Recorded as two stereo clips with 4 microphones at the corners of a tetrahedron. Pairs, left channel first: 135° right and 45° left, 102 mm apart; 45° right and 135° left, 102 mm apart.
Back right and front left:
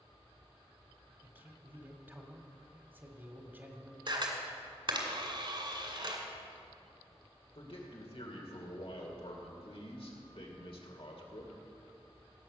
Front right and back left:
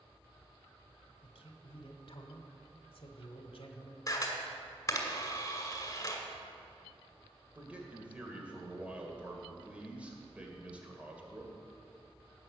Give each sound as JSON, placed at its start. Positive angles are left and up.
{"t": 1.2, "sound": "a man speaking", "azimuth_deg": -25, "distance_m": 1.4}
{"t": 4.1, "sound": "a camera shutter", "azimuth_deg": 10, "distance_m": 2.0}
{"t": 7.5, "sound": "a man speaking", "azimuth_deg": -150, "distance_m": 2.5}